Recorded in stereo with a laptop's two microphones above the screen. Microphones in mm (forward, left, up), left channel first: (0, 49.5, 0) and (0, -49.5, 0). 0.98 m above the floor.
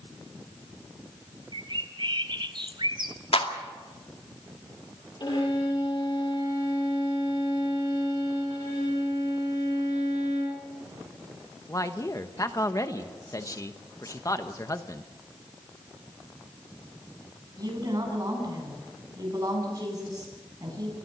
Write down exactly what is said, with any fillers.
"Why, dear, back already," said she, for she thought it was her husband. "You do not belong to him. You belong to Jesus, and he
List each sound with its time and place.
1.5 s a bird: 55° right (ahead or behind), 1.9 m
3.3 s a clap: 75° left (ahead or behind), 2 m
5.2 s a violin: 50° left (ahead or behind), 9.5 m
11.7 s a man speaking: 35° left (ahead or behind), 1.0 m
17.6 s a woman speaking: 40° right (ahead or behind), 8.5 m